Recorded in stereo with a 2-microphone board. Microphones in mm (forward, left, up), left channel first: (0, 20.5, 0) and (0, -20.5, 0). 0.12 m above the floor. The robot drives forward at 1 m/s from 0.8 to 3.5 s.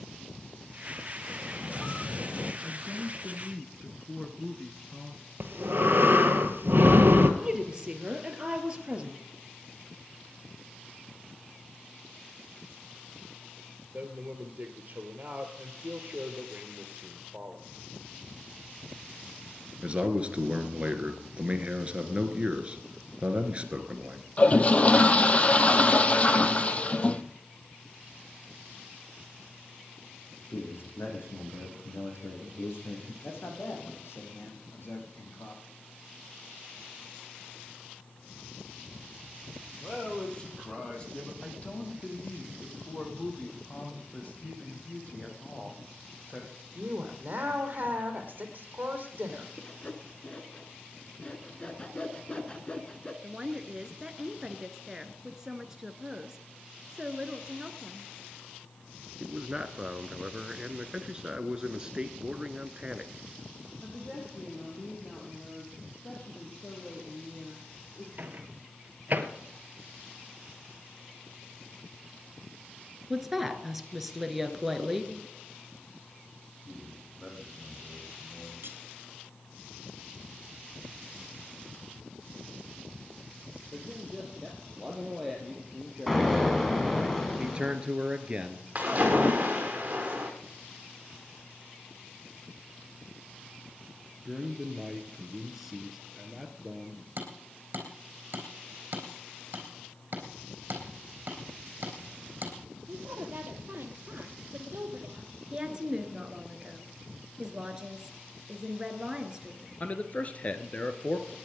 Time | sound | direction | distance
1.3 | a squeak | 10° left (ahead or behind) | 1.8 m
2.6 | a man speaking | 20° left (ahead or behind) | 1.3 m
5.4 | breathing | 60° right (ahead or behind) | 1.7 m
7.4 | a woman speaking | 20° right (ahead or behind) | 2.5 m
13.9 | a man speaking | 45° right (ahead or behind) | 2.5 m
19.8 | a man speaking | 30° right (ahead or behind) | 1.9 m
24.4 | a toilet flushing | 30° left (ahead or behind) | 0.8 m
30.5 | a man speaking | 75° left (ahead or behind) | 7 m
33.2 | a man speaking | 75° left (ahead or behind) | 5 m
39.8 | a man speaking | 30° left (ahead or behind) | 3.5 m
41.4 | a man speaking | 35° left (ahead or behind) | 5 m
46.8 | a woman speaking | 45° right (ahead or behind) | 4.5 m
49.6 | sawing | 25° left (ahead or behind) | 1.6 m
53.2 | a woman speaking | 15° right (ahead or behind) | 1.3 m
59.2 | a man speaking | 20° right (ahead or behind) | 1.2 m
63.8 | a woman speaking | 40° left (ahead or behind) | 4.5 m
68.2 | a microwave | 50° right (ahead or behind) | 1.5 m
73.1 | a woman speaking | 5° right (ahead or behind) | 1.9 m
76.7 | a man speaking | 10° left (ahead or behind) | 9 m
78.6 | cutlery clinking | 65° right (ahead or behind) | 1.9 m
83.7 | a man speaking | 5° left (ahead or behind) | 2.5 m
86.1 | an explosion | centre (ahead or behind) | 7 m
87.4 | a man speaking | 30° right (ahead or behind) | 1.5 m
88.8 | a splash | 35° right (ahead or behind) | 5.5 m
94.2 | a man speaking | 10° right (ahead or behind) | 2.5 m
97.2 | hammering | 55° right (ahead or behind) | 3.5 m
102.9 | a woman speaking | 60° right (ahead or behind) | 2 m
105.5 | a woman speaking | 20° right (ahead or behind) | 2 m
109.8 | a man speaking | 35° left (ahead or behind) | 1.5 m